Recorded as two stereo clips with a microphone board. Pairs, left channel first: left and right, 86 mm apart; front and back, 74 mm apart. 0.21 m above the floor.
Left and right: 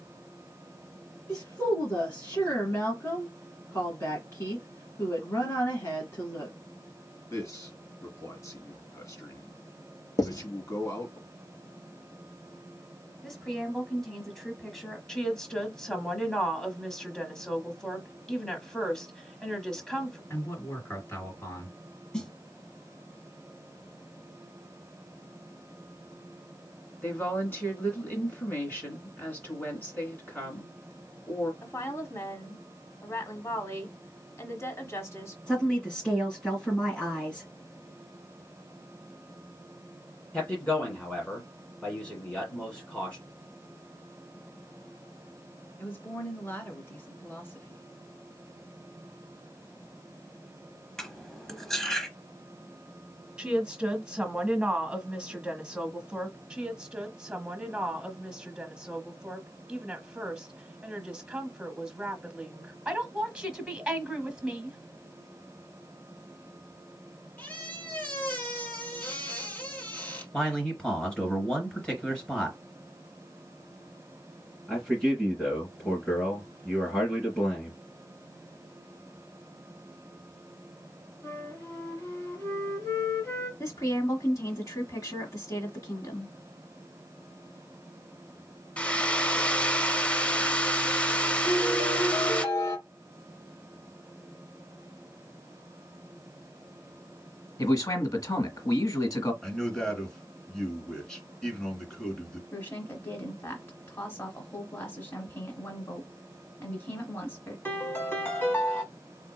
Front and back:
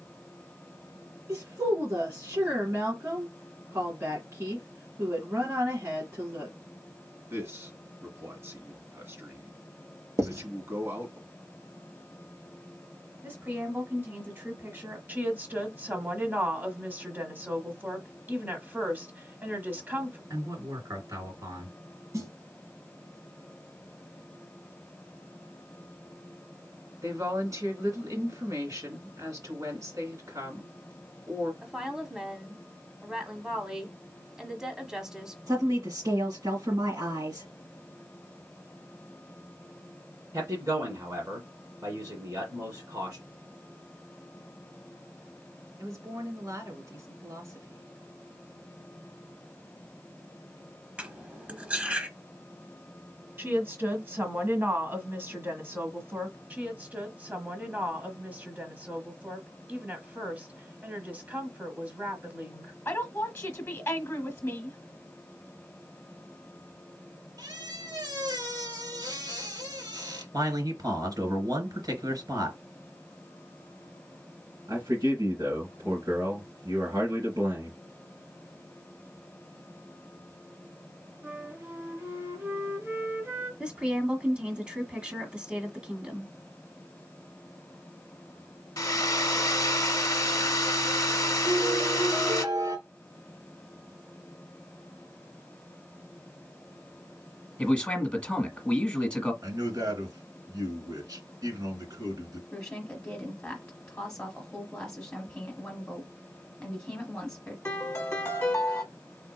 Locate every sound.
1.3 s a woman speaking: 145° left, 1.8 m
7.3 s a man speaking: 135° left, 1.9 m
10.2 s writing: 135° left, 1.6 m
13.2 s a woman speaking: 175° left, 1.1 m
15.1 s a woman speaking: 165° left, 1.2 m
20.3 s a man speaking: 150° left, 3.5 m
22.1 s a snare drum: 170° left, 1.0 m
27.0 s a woman speaking: 155° left, 2.5 m
31.6 s a woman speaking: 105° left, 1.4 m
35.5 s a woman speaking: 165° left, 2.5 m
40.3 s a man speaking: 160° left, 1.8 m
45.8 s a woman speaking: 150° left, 2 m
51.0 s cutlery clinking: 165° left, 0.8 m
53.4 s a woman speaking: 160° right, 1.5 m
56.5 s a woman speaking: 150° right, 1.2 m
62.9 s a woman speaking: 25° right, 1.1 m
67.4 s a squeak: 160° left, 1.8 m
70.3 s a man speaking: 170° left, 3 m
74.7 s a man speaking: 175° left, 2.5 m
81.2 s a flute: 135° left, 2 m
83.6 s a woman speaking: 110° left, 1.7 m
88.8 s a hair dryer: 20° left, 0.7 m
91.5 s a piano: 145° left, 3 m
97.6 s a man speaking: 70° left, 1.5 m
99.4 s a man speaking: 170° left, 2.5 m
102.5 s a woman speaking: 70° left, 1.3 m
107.7 s a piano: 40° left, 1.0 m